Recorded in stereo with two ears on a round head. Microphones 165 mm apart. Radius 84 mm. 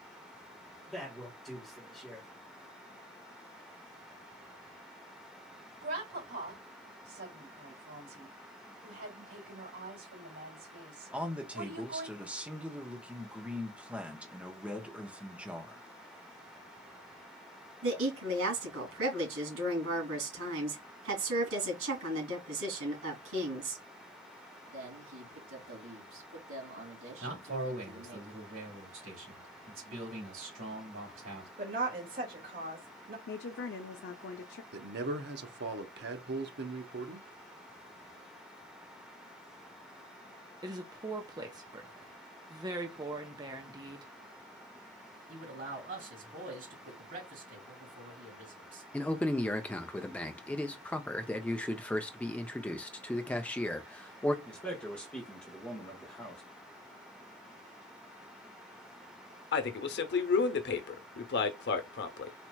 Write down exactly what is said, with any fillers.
That won't do, said the sheriff. Grandpapa, suddenly cried Phronsie, who hadn't taken her eyes from the man's face. On the table stood a singular-looking green plant in a red earthen jar. The ecclesiastical privileges during barbarous times had served as a check on the deposition of kings. Then he picked up the leaves, put them on a dish. Not far away was the little railroad station. It's building a strong box house. But not in such a cause. Major Vernon was not going to trick them. That never has a fall of tadpoles been reported? It is a poor place, Bertha. Very poor and bare indeed. He would allow us as boys to put the breakfast table before he had visitors. In opening your account with a bank, it is proper that you should first be introduced to the cashier, or... The inspector was speaking to the woman of the house. I think it will simply ruin the paper, replied Clark promptly.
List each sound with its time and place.
0.9 s a man speaking: centre (ahead or behind), 1.5 m
5.8 s a woman speaking: 75° right (ahead or behind), 3 m
11.1 s a man speaking: 5° right (ahead or behind), 0.8 m
17.8 s a woman speaking: 85° right, 2.5 m
24.7 s a man speaking: 70° right (ahead or behind), 2.5 m
27.2 s a man speaking: 65° right (ahead or behind), 3 m
31.6 s a woman speaking: 45° right (ahead or behind), 2 m
33.3 s a woman speaking: 60° left (ahead or behind), 0.6 m
34.7 s a man speaking: 60° right (ahead or behind), 0.8 m
40.6 s a woman speaking: 20° right (ahead or behind), 0.7 m
45.3 s a man speaking: 45° right (ahead or behind), 3 m
48.9 s a man speaking: 5° left (ahead or behind), 0.6 m
54.5 s a man speaking: 5° left (ahead or behind), 1.3 m
59.5 s a man speaking: 60° left (ahead or behind), 0.8 m